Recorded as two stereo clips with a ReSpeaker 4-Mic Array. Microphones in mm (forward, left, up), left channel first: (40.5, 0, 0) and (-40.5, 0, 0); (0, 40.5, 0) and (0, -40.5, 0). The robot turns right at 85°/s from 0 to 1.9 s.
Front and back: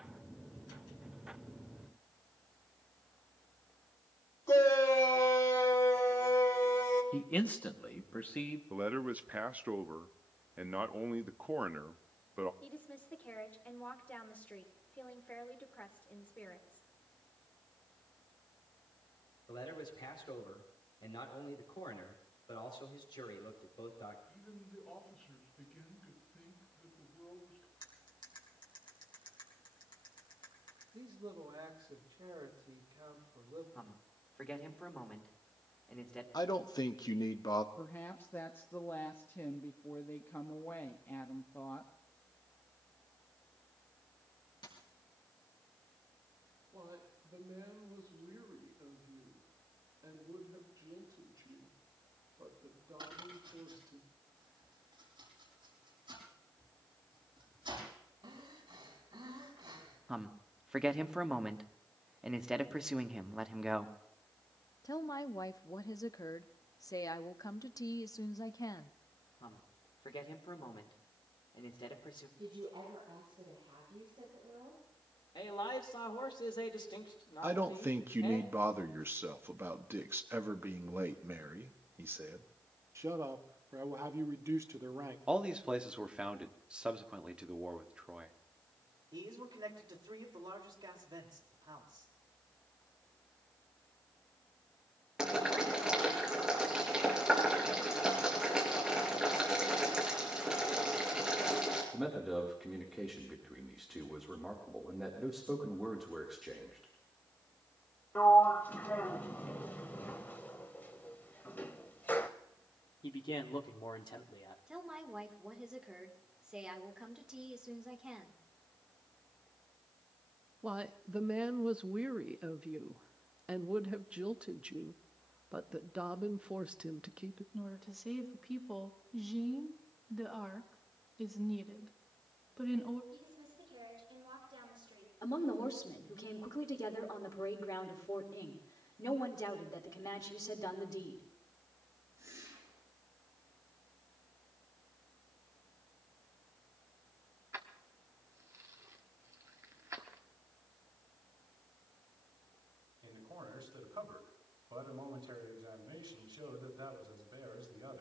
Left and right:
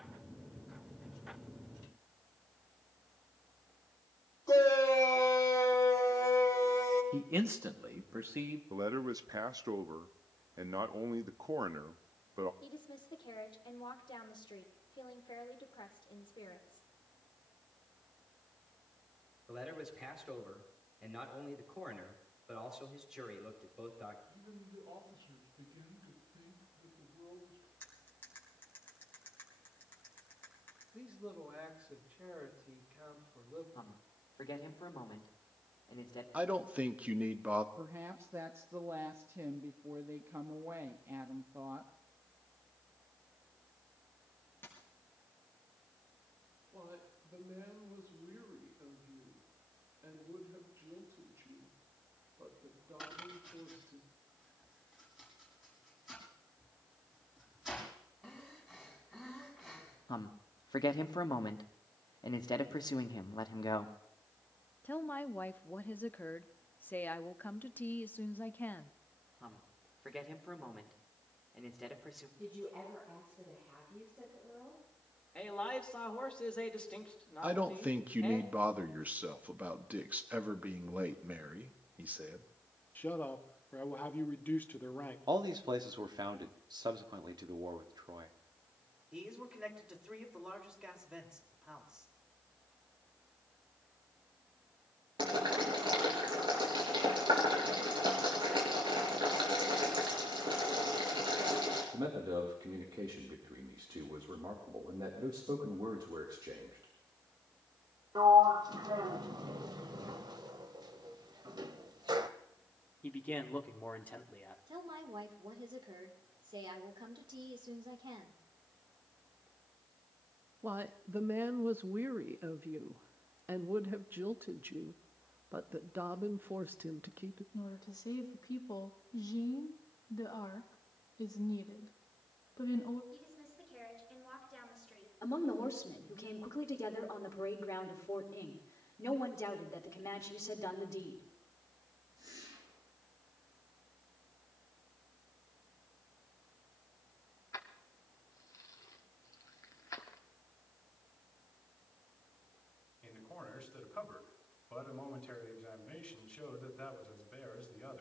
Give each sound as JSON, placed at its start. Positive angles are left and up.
{"t": 4.5, "sound": "a shout", "azimuth_deg": 35, "distance_m": 3.5}
{"t": 7.1, "sound": "a man speaking", "azimuth_deg": -60, "distance_m": 1.2}
{"t": 8.7, "sound": "a man speaking", "azimuth_deg": -115, "distance_m": 0.7}
{"t": 12.6, "sound": "a woman speaking", "azimuth_deg": 70, "distance_m": 1.9}
{"t": 19.5, "sound": "a man speaking", "azimuth_deg": -10, "distance_m": 4.5}
{"t": 24.3, "sound": "a man speaking", "azimuth_deg": -80, "distance_m": 5.5}
{"t": 27.8, "sound": "cutlery clinking", "azimuth_deg": 25, "distance_m": 3.5}
{"t": 30.9, "sound": "a man speaking", "azimuth_deg": -165, "distance_m": 3.0}
{"t": 33.7, "sound": "a man speaking", "azimuth_deg": 80, "distance_m": 2.5}
{"t": 36.3, "sound": "a man speaking", "azimuth_deg": -25, "distance_m": 1.1}
{"t": 37.8, "sound": "a woman speaking", "azimuth_deg": -50, "distance_m": 0.9}
{"t": 44.6, "sound": "a dropped coin", "azimuth_deg": 25, "distance_m": 4.0}
{"t": 46.7, "sound": "a woman speaking", "azimuth_deg": -145, "distance_m": 3.0}
{"t": 53.0, "sound": "chopping", "azimuth_deg": -175, "distance_m": 7.0}
{"t": 58.2, "sound": "breathing", "azimuth_deg": 180, "distance_m": 5.5}
{"t": 60.1, "sound": "a man speaking", "azimuth_deg": 100, "distance_m": 1.1}
{"t": 64.8, "sound": "a woman speaking", "azimuth_deg": 25, "distance_m": 0.7}
{"t": 69.4, "sound": "a man speaking", "azimuth_deg": -5, "distance_m": 2.0}
{"t": 72.4, "sound": "a woman speaking", "azimuth_deg": -160, "distance_m": 8.5}
{"t": 75.3, "sound": "a man speaking", "azimuth_deg": 10, "distance_m": 2.5}
{"t": 77.4, "sound": "a man speaking", "azimuth_deg": -150, "distance_m": 1.0}
{"t": 83.0, "sound": "a man speaking", "azimuth_deg": 145, "distance_m": 1.2}
{"t": 85.3, "sound": "a man speaking", "azimuth_deg": -105, "distance_m": 1.2}
{"t": 89.1, "sound": "a man speaking", "azimuth_deg": -170, "distance_m": 3.5}
{"t": 95.2, "sound": "boiling", "azimuth_deg": -100, "distance_m": 4.5}
{"t": 101.9, "sound": "a man speaking", "azimuth_deg": -95, "distance_m": 2.0}
{"t": 108.2, "sound": "a sliding door", "azimuth_deg": -65, "distance_m": 0.9}
{"t": 113.0, "sound": "a man speaking", "azimuth_deg": 20, "distance_m": 1.4}
{"t": 114.7, "sound": "a woman speaking", "azimuth_deg": -100, "distance_m": 2.0}
{"t": 120.6, "sound": "a woman speaking", "azimuth_deg": -120, "distance_m": 0.5}
{"t": 127.5, "sound": "a woman speaking", "azimuth_deg": 95, "distance_m": 1.6}
{"t": 133.1, "sound": "a woman speaking", "azimuth_deg": -175, "distance_m": 8.5}
{"t": 135.2, "sound": "a woman speaking", "azimuth_deg": 40, "distance_m": 3.0}
{"t": 142.2, "sound": "a whoosh", "azimuth_deg": -125, "distance_m": 7.0}
{"t": 147.5, "sound": "keys jangling", "azimuth_deg": 130, "distance_m": 1.2}
{"t": 153.0, "sound": "a man speaking", "azimuth_deg": 170, "distance_m": 5.0}